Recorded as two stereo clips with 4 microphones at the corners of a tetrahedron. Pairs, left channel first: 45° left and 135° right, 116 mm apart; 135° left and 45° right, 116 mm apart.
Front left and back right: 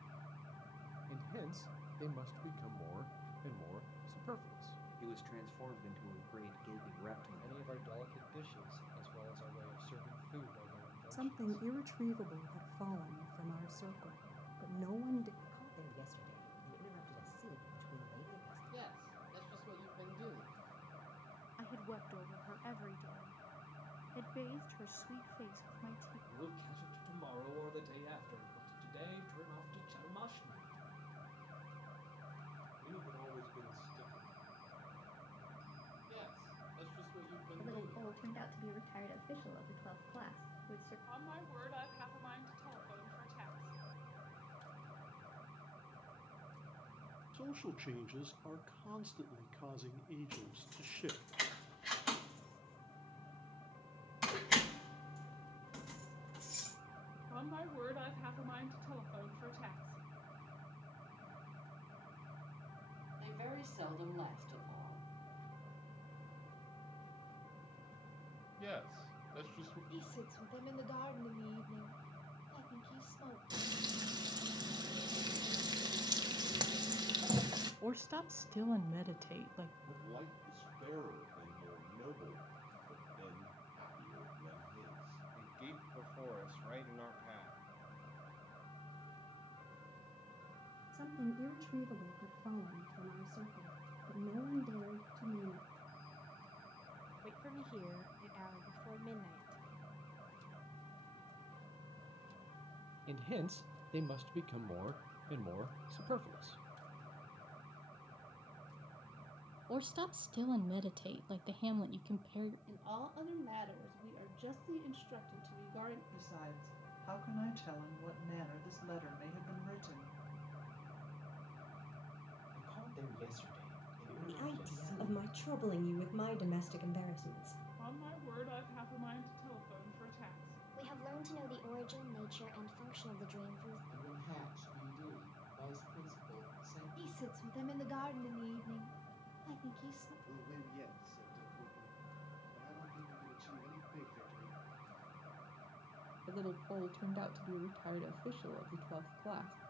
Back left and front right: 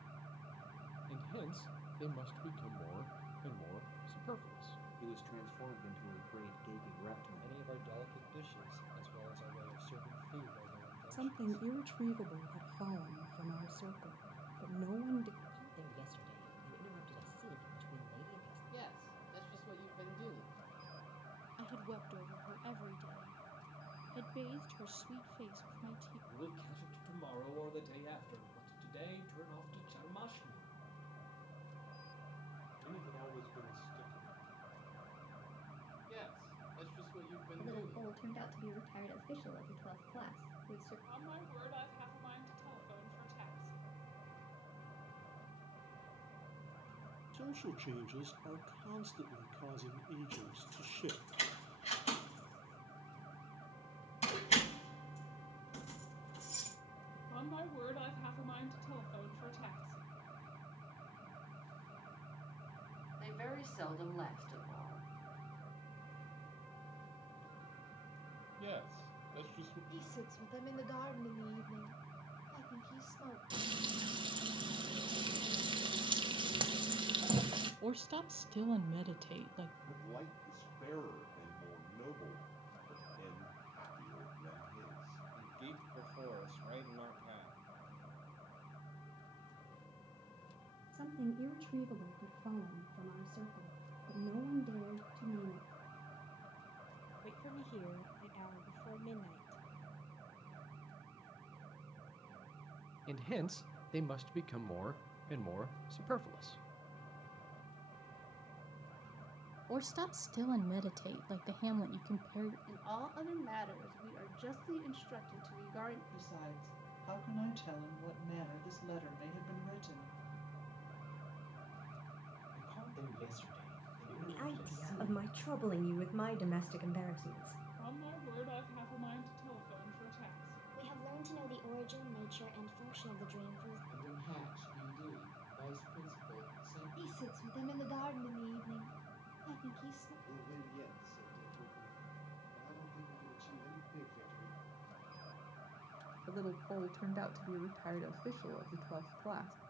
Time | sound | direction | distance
1.1 | a man speaking | 165° left | 0.7 m
5.0 | a man speaking | 135° left | 1.3 m
7.4 | a man speaking | 35° right | 1.1 m
11.1 | a woman speaking | 75° right | 0.9 m
15.4 | a woman speaking | 20° right | 1.0 m
18.7 | a man speaking | straight behind | 2 m
21.6 | a woman speaking | 25° right | 0.6 m
26.3 | a man speaking | 175° left | 2.5 m
32.8 | a man speaking | 170° left | 3.5 m
36.1 | a man speaking | 140° right | 3 m
37.6 | a woman speaking | 115° left | 2 m
41.1 | a woman speaking | 55° right | 1.8 m
47.3 | a man speaking | 55° right | 1.0 m
50.3 | keys jangling | 135° left | 6 m
57.3 | a woman speaking | 150° left | 2.5 m
63.2 | a woman speaking | 145° right | 4 m
68.6 | a man speaking | 50° right | 1.4 m
69.9 | a woman speaking | 80° left | 1.6 m
73.5 | frying | 85° right | 1.1 m
77.8 | a woman speaking | 65° right | 0.6 m
79.9 | a man speaking | 160° right | 2 m
85.3 | a man speaking | 55° right | 1.6 m
90.9 | a woman speaking | 85° right | 1.2 m
97.2 | a woman speaking | 145° left | 0.5 m
103.1 | a man speaking | 140° right | 0.7 m
109.7 | a woman speaking | 100° right | 0.7 m
112.7 | a woman speaking | 130° right | 2 m
116.1 | a woman speaking | 115° left | 3 m
122.5 | a woman speaking | 140° left | 6.5 m
124.3 | a woman speaking | 60° left | 1.2 m
127.8 | a woman speaking | 120° left | 2.5 m
130.8 | a woman speaking | 50° right | 1.3 m
133.9 | a woman speaking | 100° left | 3.5 m
137.0 | a woman speaking | 130° left | 2 m
140.2 | a man speaking | 140° left | 3 m
146.3 | a woman speaking | 105° right | 1.1 m